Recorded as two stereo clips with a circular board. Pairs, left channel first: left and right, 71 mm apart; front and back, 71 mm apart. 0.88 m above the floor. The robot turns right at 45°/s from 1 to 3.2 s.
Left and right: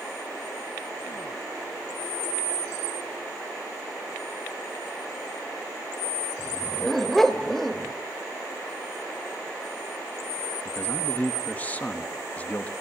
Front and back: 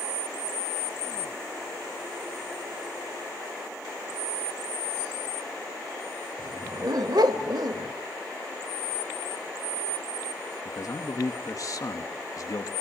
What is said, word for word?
Because I believe her son is guilty.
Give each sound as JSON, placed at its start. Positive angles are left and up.
{"t": 6.4, "sound": "a dog barking", "azimuth_deg": 175, "distance_m": 1.1}
{"t": 10.7, "sound": "a man speaking", "azimuth_deg": 25, "distance_m": 1.2}